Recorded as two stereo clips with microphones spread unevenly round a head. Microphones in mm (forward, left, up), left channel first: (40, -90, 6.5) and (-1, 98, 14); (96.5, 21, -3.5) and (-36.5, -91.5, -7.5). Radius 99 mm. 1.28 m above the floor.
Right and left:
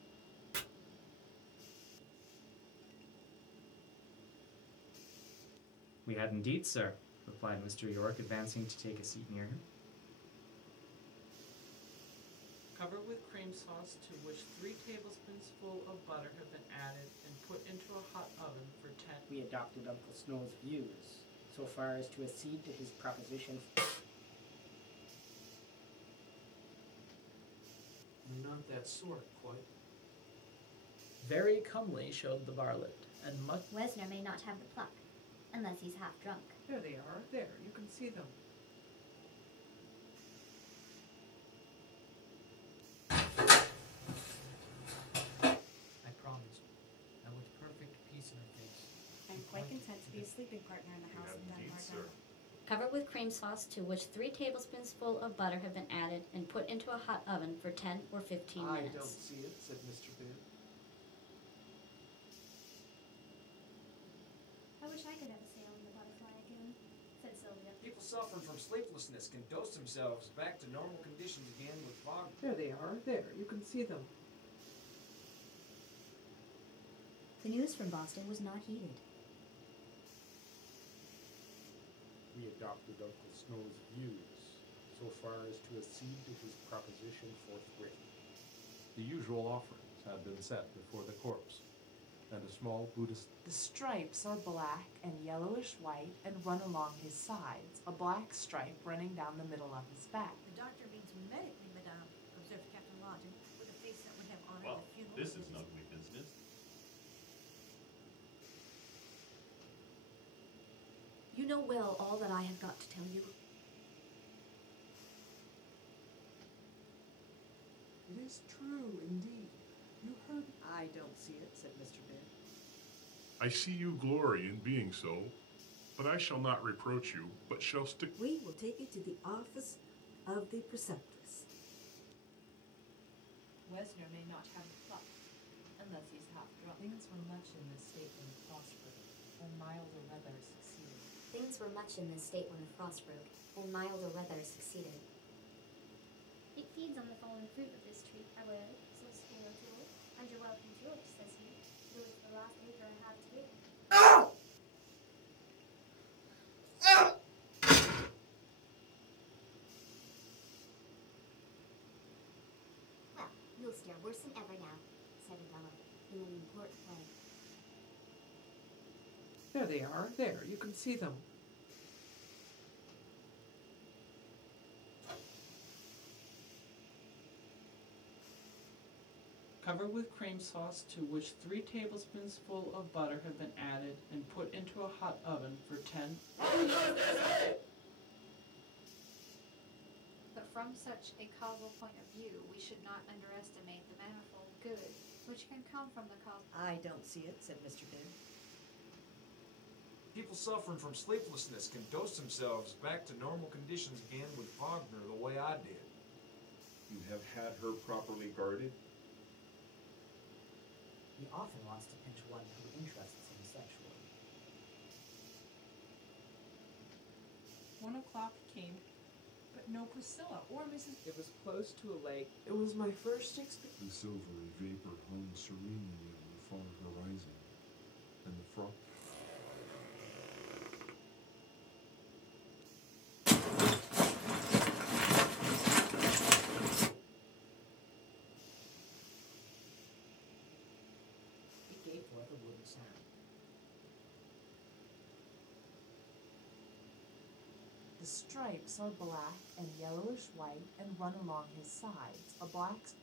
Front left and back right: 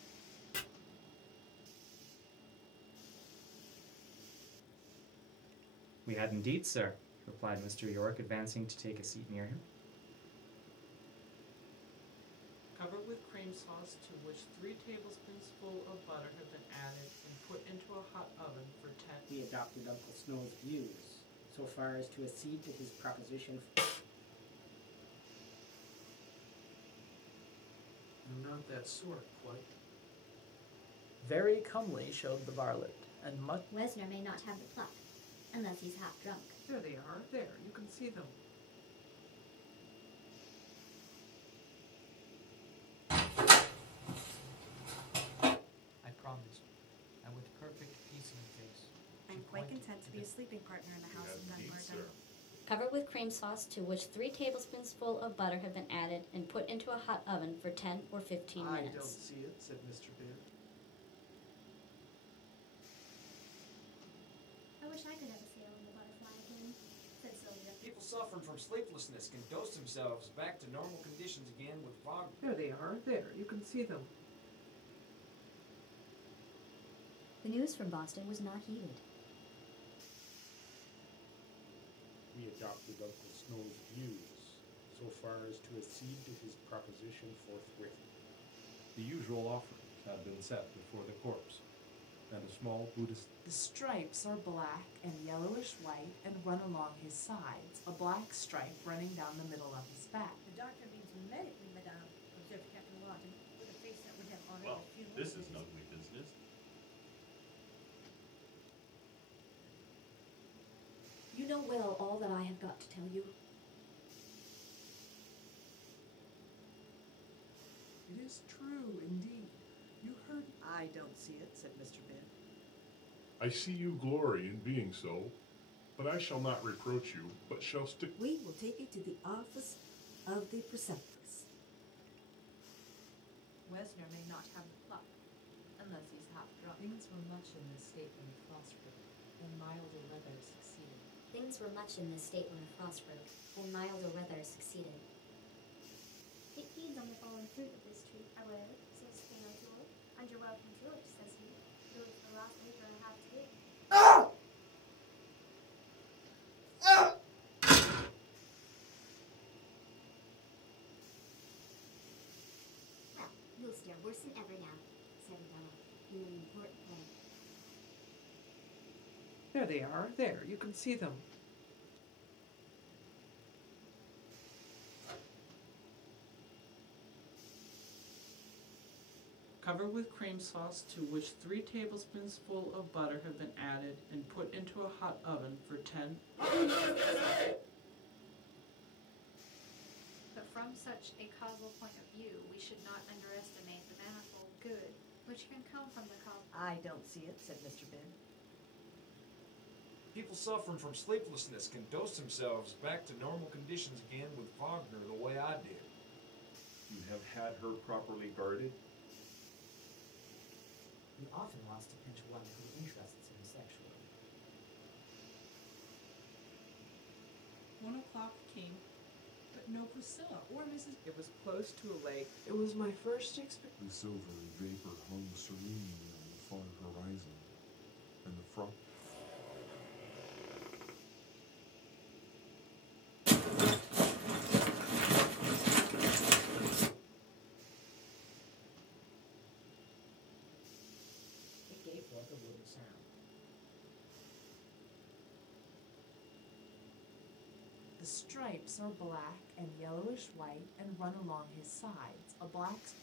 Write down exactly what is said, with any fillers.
"We had indeed, sir," replied Mister York, advancing to take a seat near him. Cover with cream sauce, to which three tablespoonsful of butter have been added and put into a hot oven for ten. We adopted Uncle Snow's views, so far as to accede to his proposition. I'm not that sort, quite. Very comely showed the varlet, and much... Wesner may not have the pluck, unless he's half drunk. There they are, there, you can see them. I promised, and with perfect peace in her face. I'm quite content to be a sleeping partner in the house of Dunbarton. Cover with cream sauce, to which three tablespoonsful of butter have been added and put into a hot oven for ten or fifteen I minutes. I don't see it, said Mister Beard. I wish I could have a sail in the Butterfly again, said Sylvia. People suffering from sleeplessness can dose themselves back to normal conditions again with fog. There they are, there, you can see them. The news from Boston was not heeded. We adopted Uncle Snow's views, so far as to accede to his proposition forthwith. The usual offerings had been set before the corpse, and a small Buddhist... The stripes are black and yellowish white and run along his sides, a black stripe running down the middle of his back. The doctor means medically, madame, observed Captain Lawton, with a face that would have honored well, a funeral. This is an ugly business. You know well all that I have got to tell you. It is true, indeed. You heard... I don't see it, said Mister Beard. I see you glory in being so, but I shall not reproach you, but shall stick... We will take you to the office of the preceptress. Wesner may not have the pluck, unless he's half drunk. Things were much in this state when Frost broke, and milder weather succeeded. Things were much in this state when Frost broke, and milder weather succeeded. It feeds on the fallen fruit of this tree, however, says King O'Toole. And you're welcome to it, says he. Do it for the last acre and a half to it. Oh! Oh! Well, you'll stare worse than ever now, said O'Donnell, in an important way. There they are, there, you can see them. Cover with cream sauce, to which three tablespoonsful of butter have been added and put into a hot oven for ten. But from such a causal point of view, we should not underestimate the manifold good which can come from the causal. I don't see it, said Mister Beard. People suffering from sleeplessness can dose themselves back to normal conditions again with Wagner the way I did. You have had her properly guarded? He often wants to pinch one who interests him sexually. One o'clock came, but no Priscilla or Missus It was close to a lake. It was my first experience. The silvery vapor hung serenely on the far horizon, and the frost... Like a wooden sound. The stripes are black and yellowish white and run along his sides, a black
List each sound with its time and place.
0.5 s chopping: 85° left, 0.9 m
6.1 s a man speaking: 105° right, 0.6 m
12.8 s a woman speaking: 75° left, 1.1 m
19.3 s a man speaking: 10° left, 1.6 m
23.8 s a snare drum: straight ahead, 0.7 m
28.2 s a man speaking: 50° left, 1.2 m
31.2 s a man speaking: 35° right, 0.6 m
33.7 s a woman speaking: 20° left, 1.5 m
36.7 s a woman speaking: 50° left, 0.8 m
43.1 s a dog barking: 90° right, 1.2 m
46.0 s a man speaking: 45° right, 0.9 m
49.3 s a woman speaking: 135° right, 0.5 m
51.1 s a man speaking: 25° left, 1.5 m
52.7 s a woman speaking: 20° right, 0.7 m
58.6 s a woman speaking: 35° left, 1.2 m
64.8 s a woman speaking: 145° right, 1.0 m
67.8 s a man speaking: 90° right, 1.0 m
72.4 s a woman speaking: 140° right, 0.6 m
77.4 s a woman speaking: 20° right, 0.5 m
82.3 s a man speaking: 10° right, 0.5 m
89.0 s a man speaking: 175° left, 0.6 m
93.5 s a woman speaking: 15° left, 0.8 m
100.5 s a woman speaking: 90° left, 0.7 m
104.6 s a man speaking: 160° right, 1.0 m
111.3 s a woman speaking: 90° left, 0.7 m
118.1 s a woman speaking: 30° left, 0.8 m
120.6 s a woman speaking: 125° right, 0.6 m
123.4 s a man speaking: 110° left, 0.5 m
128.2 s a woman speaking: 90° right, 1.1 m
133.7 s a woman speaking: 45° left, 1.0 m
136.8 s a woman speaking: 20° left, 1.5 m
141.3 s a woman speaking: 25° left, 1.3 m
146.6 s a woman speaking: 110° left, 0.5 m
148.4 s a woman speaking: 45° left, 1.1 m
153.9 s a shout: 150° left, 0.5 m
157.6 s a door slam: 160° right, 0.8 m
163.2 s a woman speaking: 10° left, 1.5 m
169.5 s a woman speaking: 15° right, 0.5 m
175.0 s a microwave: 170° left, 1.0 m
179.6 s a woman speaking: 140° right, 0.9 m
186.4 s a shout: 55° left, 1.4 m
190.3 s a woman speaking: 35° left, 1.2 m
196.5 s a woman speaking: 120° left, 0.5 m
200.2 s a man speaking: 90° right, 1.1 m
206.9 s a man speaking: 75° left, 1.4 m
211.2 s a man speaking: 25° left, 1.3 m
217.8 s a woman speaking: 15° left, 1.5 m
221.1 s a woman speaking: 145° right, 0.5 m
222.5 s a woman speaking: 5° right, 0.8 m
223.8 s a man speaking: 35° right, 0.8 m
228.8 s a zipper: 125° left, 0.6 m
233.3 s a rattle: 170° right, 0.6 m
241.7 s a man speaking: 105° left, 0.8 m
248.0 s a woman speaking: 30° left, 0.5 m